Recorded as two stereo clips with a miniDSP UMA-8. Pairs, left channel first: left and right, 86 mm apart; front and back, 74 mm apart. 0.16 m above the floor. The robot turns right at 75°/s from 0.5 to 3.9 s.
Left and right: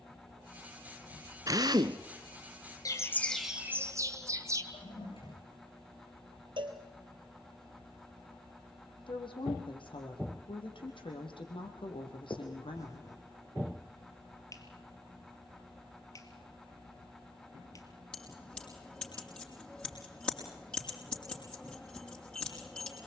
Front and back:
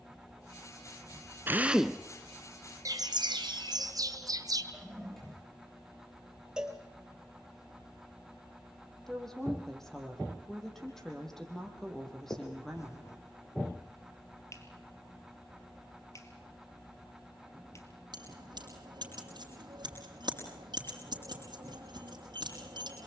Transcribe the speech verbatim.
There was one place, however, where the two trails did not go over the same ground.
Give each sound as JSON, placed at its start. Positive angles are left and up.
{"t": 1.5, "sound": "a drill", "azimuth_deg": -125, "distance_m": 0.8}
{"t": 2.9, "sound": "a bird", "azimuth_deg": 135, "distance_m": 1.3}
{"t": 4.7, "sound": "a toilet flushing", "azimuth_deg": 85, "distance_m": 8.5}
{"t": 6.6, "sound": "a cowbell", "azimuth_deg": -100, "distance_m": 3.5}
{"t": 9.1, "sound": "a woman speaking", "azimuth_deg": 85, "distance_m": 5.0}
{"t": 12.3, "sound": "a finger snap", "azimuth_deg": 45, "distance_m": 3.5}
{"t": 18.1, "sound": "keys jangling", "azimuth_deg": 170, "distance_m": 5.0}